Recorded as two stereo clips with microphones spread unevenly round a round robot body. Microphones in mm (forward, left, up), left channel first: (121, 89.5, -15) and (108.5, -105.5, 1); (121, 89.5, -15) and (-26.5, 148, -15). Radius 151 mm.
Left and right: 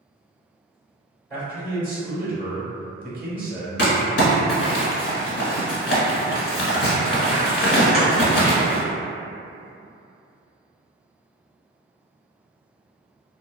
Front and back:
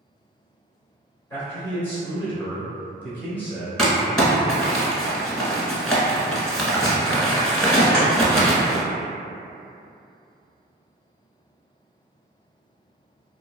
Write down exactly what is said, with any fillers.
After he had saluted her, the king said,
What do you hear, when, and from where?
1.3 s a man speaking: 35° left, 1.1 m
3.8 s crumpling: 65° left, 1.0 m
7.9 s chopping: 65° left, 1.7 m